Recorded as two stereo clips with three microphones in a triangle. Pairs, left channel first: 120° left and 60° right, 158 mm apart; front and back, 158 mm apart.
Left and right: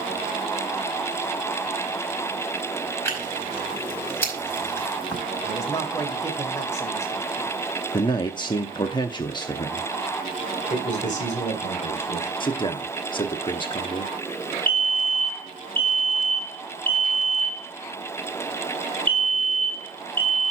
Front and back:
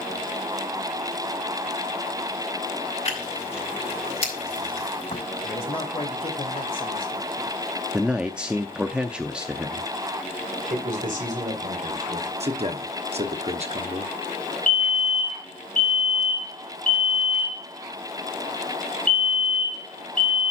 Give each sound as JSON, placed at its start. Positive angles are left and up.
{"t": 3.0, "sound": "tearing paper", "azimuth_deg": 45, "distance_m": 4.5}
{"t": 5.4, "sound": "a man speaking", "azimuth_deg": 50, "distance_m": 2.5}
{"t": 7.9, "sound": "a man speaking", "azimuth_deg": 100, "distance_m": 0.6}
{"t": 10.7, "sound": "a man speaking", "azimuth_deg": 155, "distance_m": 2.5}
{"t": 12.4, "sound": "a man speaking", "azimuth_deg": 165, "distance_m": 0.9}
{"t": 14.7, "sound": "a fire alarm", "azimuth_deg": 70, "distance_m": 1.9}